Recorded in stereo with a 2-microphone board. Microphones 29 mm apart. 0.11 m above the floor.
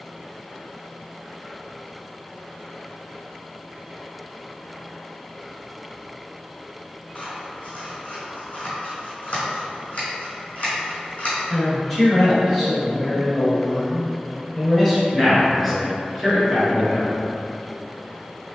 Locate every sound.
7.2 s scissors: 50° left (ahead or behind), 1.7 m
11.5 s a man speaking: 10° left (ahead or behind), 1.4 m
15.1 s a man speaking: centre (ahead or behind), 1.2 m